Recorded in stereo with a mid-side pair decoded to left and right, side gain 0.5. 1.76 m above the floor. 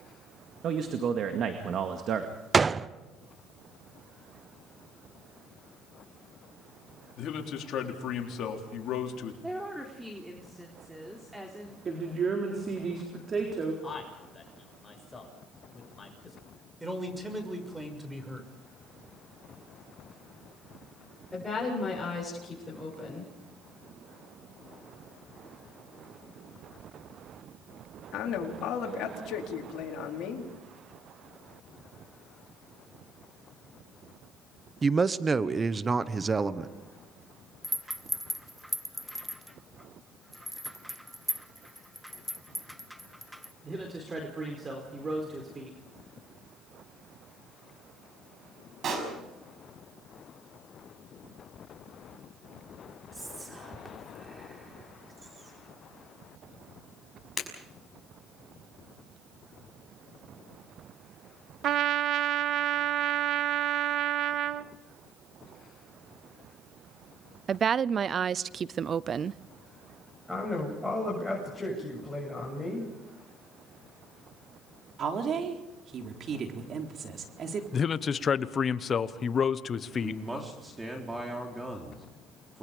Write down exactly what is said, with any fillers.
No use to go there at night when all is dark. The hypnotist tried to free himself. He rose to it. There are a few instances, as in... If the German see these potatoes... I put that heat myself with my pistol. It only timidly claimed to be heard. I batted my eyes to keep them open. I know all about the trick you played on me. You must know it is not his element. The hypnotist tried to free himself. He rose to his feet. I batted my eyes to keep them open. I know all about the trick you played on me. Holiday? He repeated with emphasis, as if... The hypnotist tried to free himself. He rose to his feet. We must stand by our guns.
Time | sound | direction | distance
0.6 | a man speaking | 60° right | 2 m
2.5 | a gunshot | 30° right | 0.7 m
7.2 | a man speaking | 65° left | 3.5 m
9.4 | a woman speaking | 5° right | 4 m
11.8 | a woman speaking | 40° right | 4 m
13.8 | a man speaking | 25° left | 7 m
16.8 | a man speaking | 10° right | 6.5 m
21.3 | a woman speaking | 25° left | 8 m
28.1 | a man speaking | 70° left | 4 m
34.8 | a woman speaking | 25° right | 1.2 m
37.6 | a rattle | straight ahead | 0.8 m
43.6 | a man speaking | 25° right | 4.5 m
48.8 | a pop | 55° right | 6.5 m
53.1 | whispering | 15° right | 5 m
57.4 | breaking glass | 30° left | 6 m
61.6 | a trumpet | 65° right | 0.7 m
67.5 | a woman speaking | 40° right | 0.6 m
70.3 | a man speaking | 10° left | 8 m
75.0 | a woman speaking | 50° right | 4 m
77.7 | a man speaking | 45° left | 1.2 m
80.0 | a man speaking | 15° right | 4 m